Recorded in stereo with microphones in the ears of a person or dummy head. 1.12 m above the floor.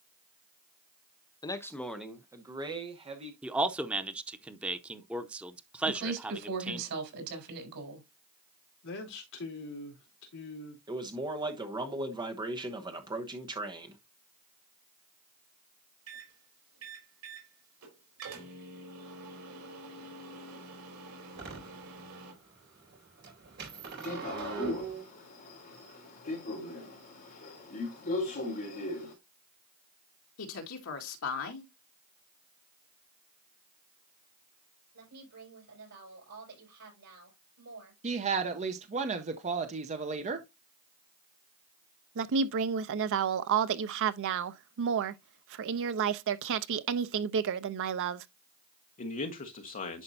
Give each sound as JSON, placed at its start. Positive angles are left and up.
{"t": 1.4, "sound": "a man speaking", "side_deg": 15, "distance_m": 0.9}
{"t": 3.4, "sound": "a man speaking", "side_deg": 0, "distance_m": 0.6}
{"t": 5.8, "sound": "a woman speaking", "side_deg": -75, "distance_m": 4.0}
{"t": 8.8, "sound": "a man speaking", "side_deg": 60, "distance_m": 3.0}
{"t": 10.9, "sound": "a man speaking", "side_deg": -25, "distance_m": 1.0}
{"t": 16.1, "sound": "a microwave", "side_deg": -80, "distance_m": 3.5}
{"t": 21.3, "sound": "a door slam", "side_deg": -60, "distance_m": 4.0}
{"t": 24.0, "sound": "a man speaking", "side_deg": 40, "distance_m": 3.5}
{"t": 30.4, "sound": "a woman speaking", "side_deg": 65, "distance_m": 1.9}
{"t": 34.9, "sound": "a woman speaking", "side_deg": -85, "distance_m": 7.0}
{"t": 38.0, "sound": "a woman speaking", "side_deg": -30, "distance_m": 0.6}
{"t": 42.1, "sound": "a woman speaking", "side_deg": -70, "distance_m": 0.6}
{"t": 49.0, "sound": "a man speaking", "side_deg": 35, "distance_m": 1.5}